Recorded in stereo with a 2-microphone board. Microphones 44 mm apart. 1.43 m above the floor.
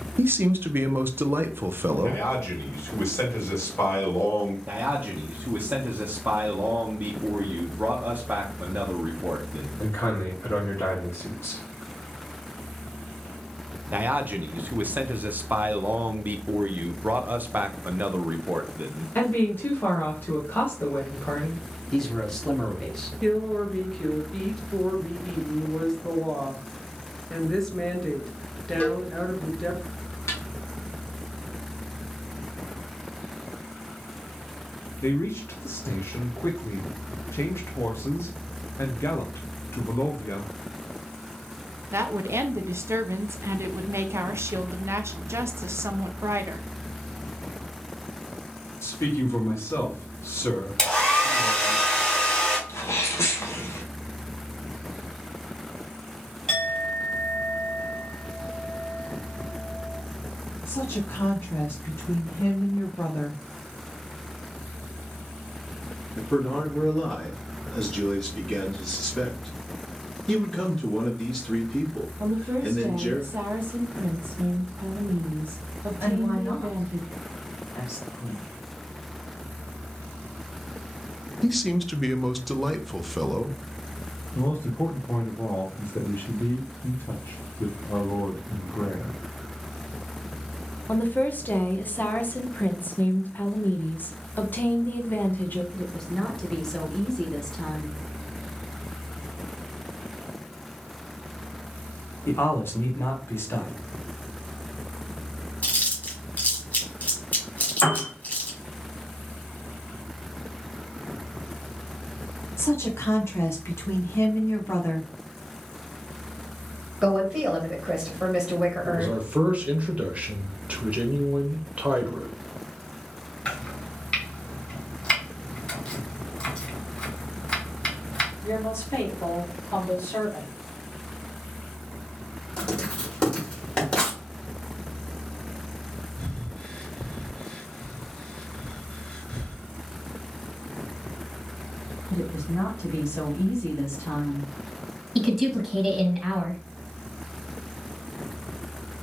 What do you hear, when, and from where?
0.2 s a man speaking: 55° right (ahead or behind), 0.5 m
2.0 s a man speaking: 85° left, 2 m
4.7 s a man speaking: 40° right (ahead or behind), 0.8 m
9.8 s a man speaking: 80° left, 1.7 m
13.9 s a man speaking: 40° right (ahead or behind), 0.5 m
19.1 s a woman speaking: 50° left (ahead or behind), 1.1 m
21.9 s a man speaking: 10° left (ahead or behind), 1.1 m
23.2 s a woman speaking: 10° left (ahead or behind), 1.1 m
28.8 s a cowbell: 35° left (ahead or behind), 1.0 m
30.3 s a snare drum: 80° left, 1.1 m
35.0 s a man speaking: 70° left (ahead or behind), 0.6 m
41.9 s a woman speaking: 75° right (ahead or behind), 0.6 m
48.8 s a man speaking: 80° left, 1.7 m
50.8 s a hair dryer: 15° left (ahead or behind), 2 m
52.7 s a sneeze: 80° left, 1.3 m
56.5 s a clink: 10° left (ahead or behind), 1.8 m
60.6 s a woman speaking: 80° left, 0.9 m
66.2 s a man speaking: 15° left (ahead or behind), 1.7 m
72.2 s a woman speaking: 50° right (ahead or behind), 0.7 m
76.0 s a woman speaking: 85° left, 1.3 m
81.4 s a man speaking: centre (ahead or behind), 0.5 m
84.3 s a man speaking: 55° left (ahead or behind), 0.7 m
90.9 s a woman speaking: 45° left (ahead or behind), 0.8 m
95.7 s a woman speaking: 10° left (ahead or behind), 1.3 m
102.3 s a man speaking: 55° left (ahead or behind), 1.0 m
105.6 s chewing: 35° left (ahead or behind), 1.7 m
107.8 s a piano: 60° left (ahead or behind), 2 m
112.6 s a woman speaking: 70° left (ahead or behind), 0.9 m
117.0 s a woman speaking: 15° right (ahead or behind), 1.2 m
118.8 s a man speaking: 35° right (ahead or behind), 1.0 m
123.5 s chopping: 20° left (ahead or behind), 2.5 m
128.4 s a woman speaking: 80° left, 1.5 m
132.6 s writing: 20° left (ahead or behind), 1.8 m
136.2 s breathing: 25° left (ahead or behind), 2.5 m
142.1 s a woman speaking: 85° left, 2.5 m
145.2 s a woman speaking: centre (ahead or behind), 1.9 m